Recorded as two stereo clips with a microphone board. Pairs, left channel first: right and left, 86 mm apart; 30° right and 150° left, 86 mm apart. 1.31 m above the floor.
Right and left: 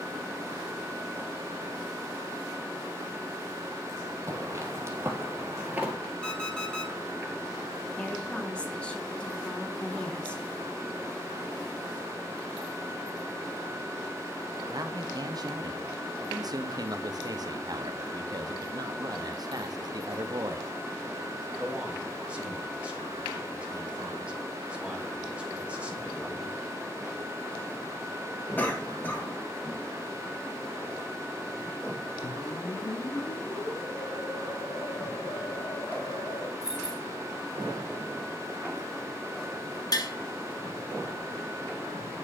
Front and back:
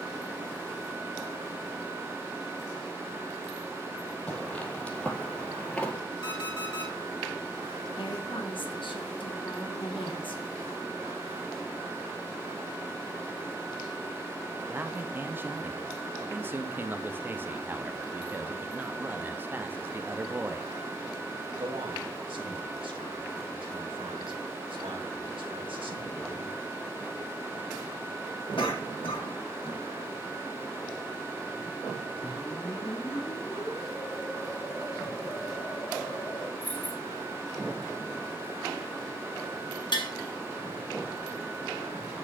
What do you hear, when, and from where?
4.3 s footsteps: 45° left, 2 m; by 5.9 s 30° left, 1.5 m
6.2 s an alarm clock: 10° right, 1.6 m
8.0 s a woman speaking: 15° right, 1.2 m
14.7 s a man speaking: 95° left, 0.6 m
21.6 s a man speaking: 165° left, 1.4 m
28.6 s a cough: 20° right, 1.8 m
32.2 s a whoosh: 80° right, 0.5 m
36.6 s keys jangling: 15° left, 0.6 m
39.9 s tapping: 50° right, 0.9 m